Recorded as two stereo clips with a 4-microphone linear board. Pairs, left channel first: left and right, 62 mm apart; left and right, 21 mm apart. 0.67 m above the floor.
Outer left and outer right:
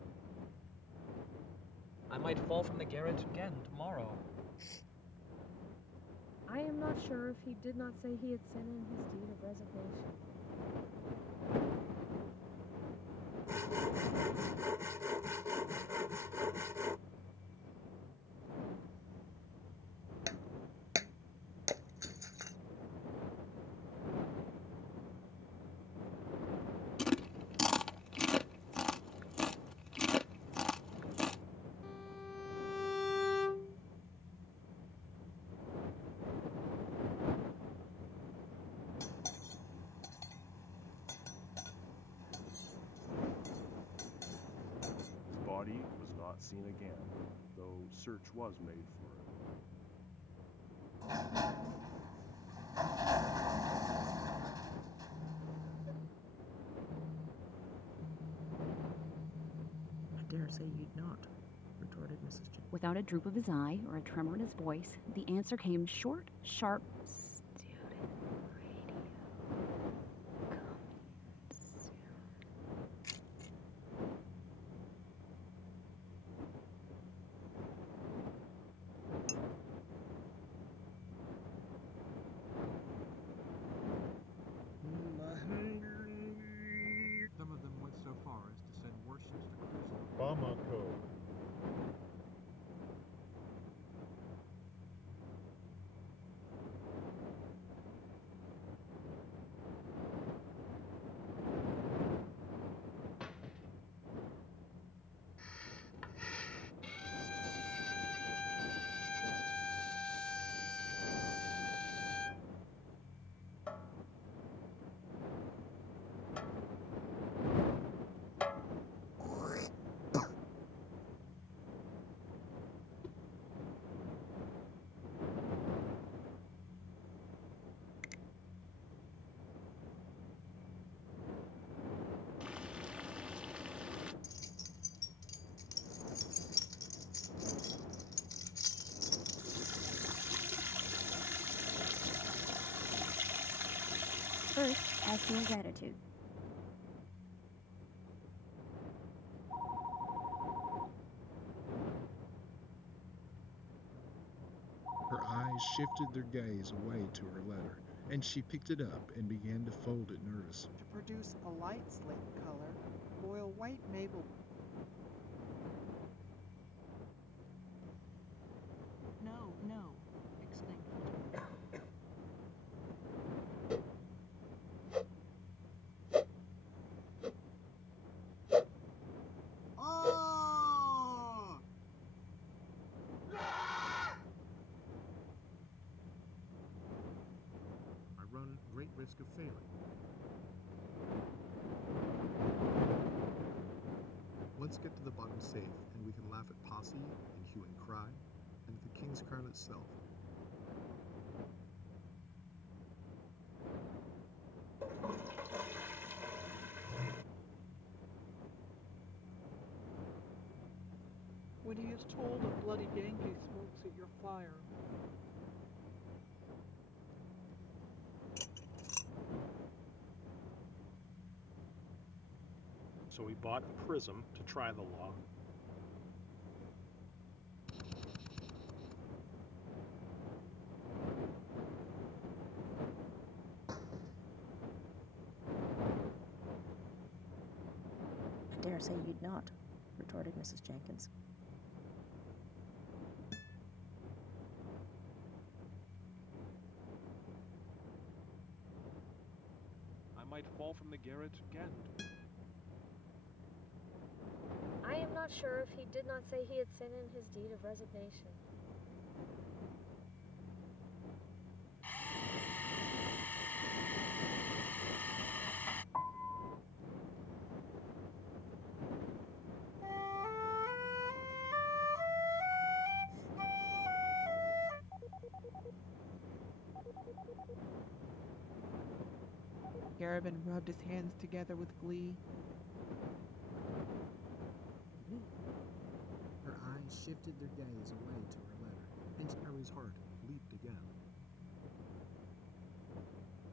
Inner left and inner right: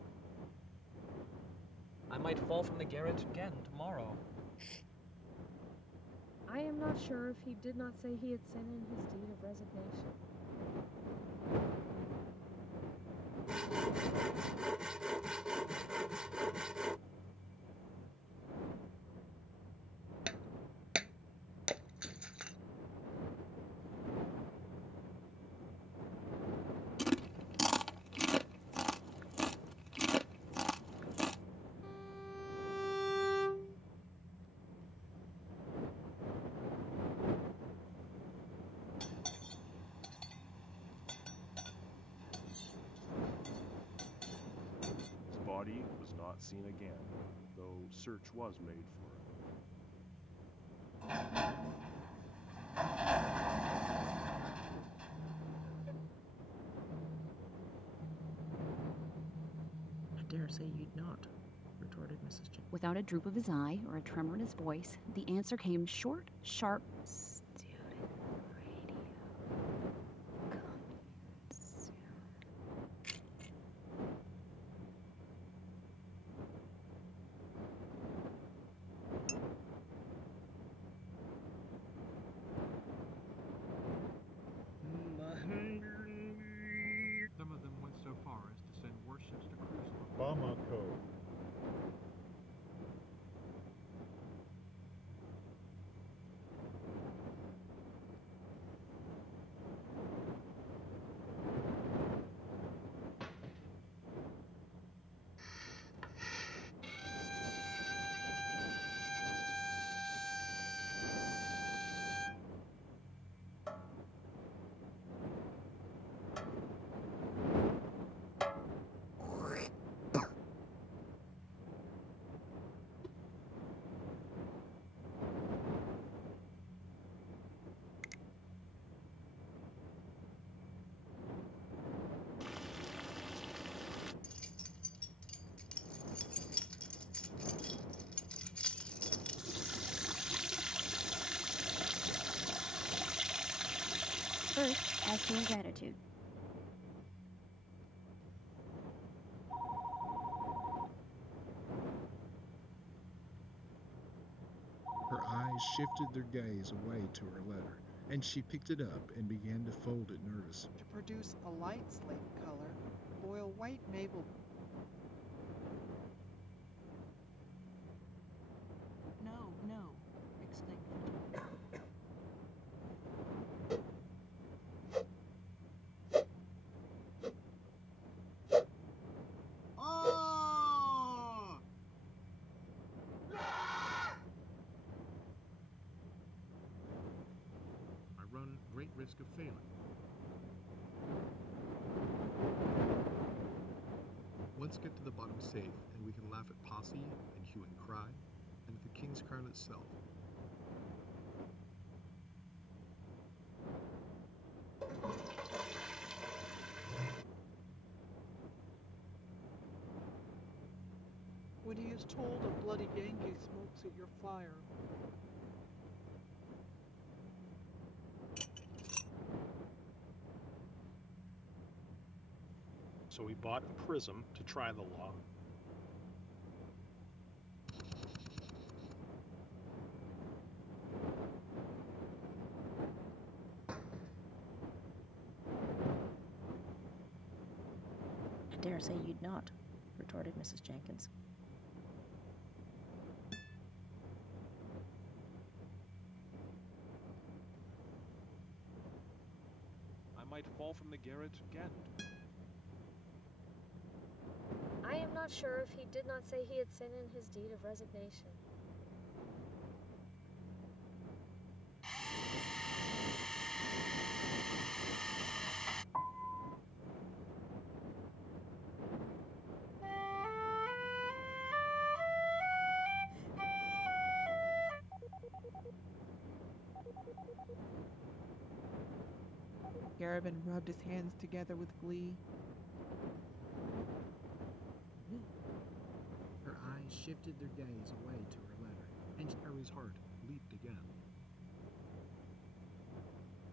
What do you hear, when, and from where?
2.1 s a man speaking: 5° left (ahead or behind); by 4.2 s 20° left (ahead or behind)
4.6 s tearing paper: 60° left (ahead or behind)
6.5 s a woman speaking: 35° left (ahead or behind)
13.5 s sawing: 50° right (ahead or behind)
20.3 s breaking glass: 60° right (ahead or behind)
27.0 s chewing: 10° left (ahead or behind)
31.8 s a violin: centre (ahead or behind)
39.0 s cutlery clinking: 55° left (ahead or behind)
45.3 s a man speaking: 40° left (ahead or behind)
51.0 s a sliding door: 85° right
54.9 s a phone buzzing: 80° right
60.2 s a woman speaking: 45° right (ahead or behind)
62.7 s a woman speaking: 30° left (ahead or behind)
67.1 s whispering: 20° right (ahead or behind)
73.0 s keys jangling: 65° left (ahead or behind)
79.3 s dishes clattering: 50° left (ahead or behind)
84.8 s singing: 65° right (ahead or behind)
87.4 s a man speaking: 85° right
90.2 s a man speaking: 10° left (ahead or behind)
103.2 s a squeak: 10° right (ahead or behind)
105.4 s breathing: 20° left (ahead or behind)
106.8 s a violin: 15° left (ahead or behind)
113.7 s a cupboard door: 20° left (ahead or behind)
119.2 s throat clearing: 70° left (ahead or behind)
123.0 s a whoosh: 25° left (ahead or behind)
128.0 s a finger snap: 10° right (ahead or behind)
132.4 s boiling: 15° right (ahead or behind)
134.2 s keys jangling: 75° left (ahead or behind)
139.4 s a running tap: 40° right (ahead or behind)
144.6 s a woman speaking: 45° left (ahead or behind)
149.3 s a phone ringing: 80° right
155.1 s a man speaking: 5° left (ahead or behind)
160.8 s a woman speaking: 45° right (ahead or behind)
169.2 s a woman speaking: 15° left (ahead or behind)
171.3 s a cough: 10° left (ahead or behind)
173.7 s a whoosh: 15° right (ahead or behind)
179.8 s a shout: 55° left (ahead or behind)
183.3 s a scream: centre (ahead or behind)
188.2 s a man speaking: 60° right (ahead or behind)
194.6 s a man speaking: 55° left (ahead or behind)
204.8 s a toilet flushing: 40° right (ahead or behind)
211.6 s a woman speaking: 30° right (ahead or behind)
218.4 s cutlery clinking: 55° left (ahead or behind)
223.1 s a man speaking: 40° right (ahead or behind)
227.7 s a drill: 10° left (ahead or behind)
233.7 s a squeak: 90° right
238.5 s a woman speaking: 55° right (ahead or behind)
243.3 s a guitar: 45° left (ahead or behind)
250.2 s a man speaking: 25° right (ahead or behind)
252.0 s a guitar: centre (ahead or behind)
254.8 s a woman speaking: 25° right (ahead or behind)
261.8 s a drill: 30° left (ahead or behind)
265.9 s a piano: 20° left (ahead or behind)
269.8 s a flute: 70° right (ahead or behind)
274.9 s a phone ringing: 35° left (ahead or behind)
280.0 s a woman speaking: 10° right (ahead or behind)
285.0 s breathing: 35° left (ahead or behind)
286.4 s a man speaking: 65° right (ahead or behind)
289.4 s a man speaking: 60° right (ahead or behind)